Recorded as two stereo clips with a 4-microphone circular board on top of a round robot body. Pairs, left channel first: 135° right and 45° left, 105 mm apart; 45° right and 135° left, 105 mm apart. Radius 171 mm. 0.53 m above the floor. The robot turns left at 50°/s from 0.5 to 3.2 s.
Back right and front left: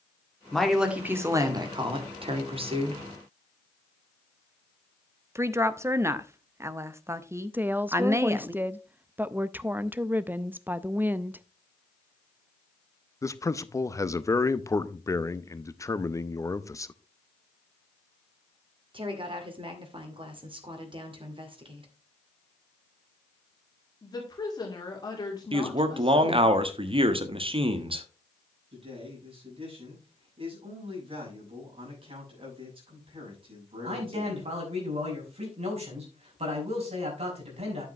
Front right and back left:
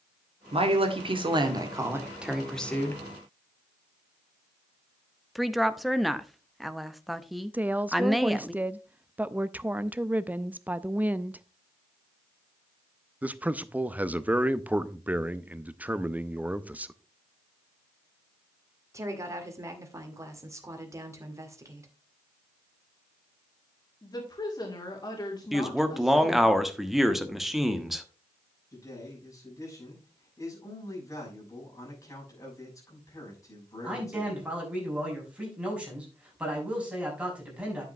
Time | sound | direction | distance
0.5 | a woman speaking | 140° left | 2.5 m
5.3 | a woman speaking | 45° left | 1.0 m
7.5 | a woman speaking | 85° left | 0.7 m
13.2 | a man speaking | 160° right | 0.9 m
18.9 | a woman speaking | 75° left | 2 m
24.0 | a woman speaking | 90° right | 2.5 m
25.5 | a man speaking | 50° left | 1.4 m
28.7 | a man speaking | 15° left | 7 m
33.8 | a man speaking | 55° left | 5.5 m